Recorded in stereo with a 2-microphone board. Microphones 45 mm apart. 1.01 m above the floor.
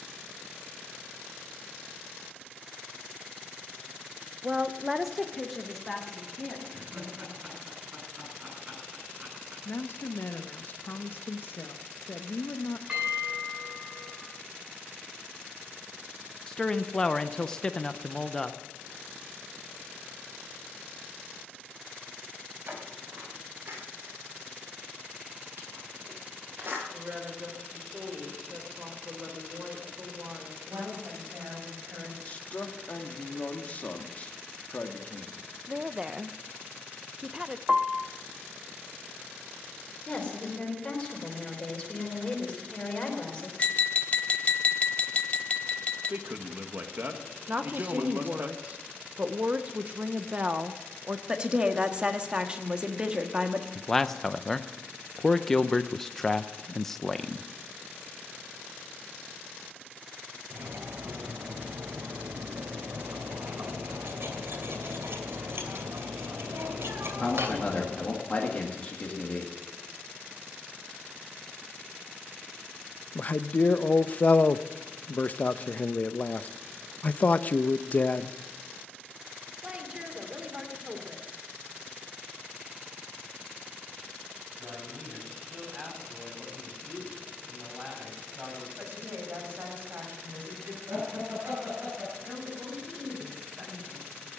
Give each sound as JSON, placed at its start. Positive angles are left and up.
{"t": 4.4, "sound": "a woman speaking", "side_deg": -20, "distance_m": 0.7}
{"t": 6.7, "sound": "laughter", "side_deg": -25, "distance_m": 10.0}
{"t": 9.7, "sound": "a woman speaking", "side_deg": 50, "distance_m": 0.8}
{"t": 12.9, "sound": "a bell", "side_deg": -20, "distance_m": 9.0}
{"t": 16.5, "sound": "a man speaking", "side_deg": 20, "distance_m": 0.7}
{"t": 22.7, "sound": "footsteps", "side_deg": -60, "distance_m": 8.5}
{"t": 26.9, "sound": "a woman speaking", "side_deg": -25, "distance_m": 4.0}
{"t": 30.7, "sound": "a woman speaking", "side_deg": -50, "distance_m": 7.0}
{"t": 32.2, "sound": "a man speaking", "side_deg": 35, "distance_m": 1.8}
{"t": 35.7, "sound": "a woman speaking", "side_deg": -15, "distance_m": 0.5}
{"t": 37.7, "sound": "a piano", "side_deg": -15, "distance_m": 0.6}
{"t": 40.1, "sound": "a woman speaking", "side_deg": 25, "distance_m": 4.5}
{"t": 43.6, "sound": "tapping", "side_deg": 35, "distance_m": 0.9}
{"t": 46.1, "sound": "a man speaking", "side_deg": -50, "distance_m": 1.4}
{"t": 47.5, "sound": "a woman speaking", "side_deg": -35, "distance_m": 0.7}
{"t": 51.3, "sound": "a woman speaking", "side_deg": -20, "distance_m": 1.3}
{"t": 53.8, "sound": "a man speaking", "side_deg": 10, "distance_m": 0.5}
{"t": 60.5, "sound": "cutlery clinking", "side_deg": -70, "distance_m": 2.5}
{"t": 67.2, "sound": "a man speaking", "side_deg": 25, "distance_m": 2.0}
{"t": 73.2, "sound": "a man speaking", "side_deg": 40, "distance_m": 0.6}
{"t": 79.6, "sound": "a woman speaking", "side_deg": -25, "distance_m": 2.5}
{"t": 84.6, "sound": "a man speaking", "side_deg": 0, "distance_m": 8.0}
{"t": 88.8, "sound": "a woman speaking", "side_deg": -45, "distance_m": 5.5}
{"t": 90.8, "sound": "laughter", "side_deg": -55, "distance_m": 10.0}
{"t": 92.2, "sound": "a woman speaking", "side_deg": -25, "distance_m": 6.5}